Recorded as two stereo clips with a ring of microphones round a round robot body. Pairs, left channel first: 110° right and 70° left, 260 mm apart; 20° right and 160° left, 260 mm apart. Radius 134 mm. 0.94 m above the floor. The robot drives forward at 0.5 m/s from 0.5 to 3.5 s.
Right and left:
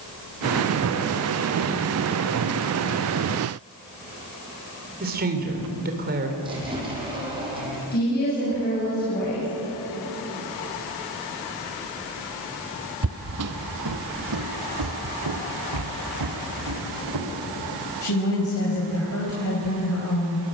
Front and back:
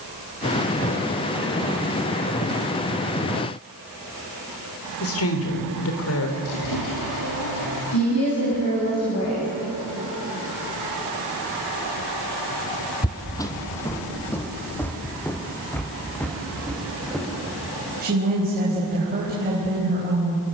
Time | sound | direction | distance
5.0 | a woman speaking | 15° left | 4 m
6.4 | a squeak | 5° right | 7 m
7.9 | a woman speaking | 60° right | 7.5 m
13.0 | footsteps | 50° left | 1.3 m
18.0 | a woman speaking | 145° right | 5 m